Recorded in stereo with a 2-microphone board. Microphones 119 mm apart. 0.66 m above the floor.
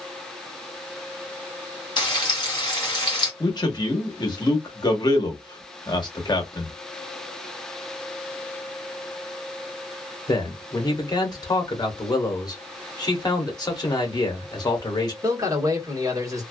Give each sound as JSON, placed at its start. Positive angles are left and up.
{"t": 2.0, "sound": "frying", "side_deg": 35, "distance_m": 1.4}
{"t": 3.4, "sound": "a man speaking", "side_deg": 35, "distance_m": 1.0}
{"t": 10.3, "sound": "a man speaking", "side_deg": 35, "distance_m": 1.1}
{"t": 15.2, "sound": "a man speaking", "side_deg": -30, "distance_m": 1.5}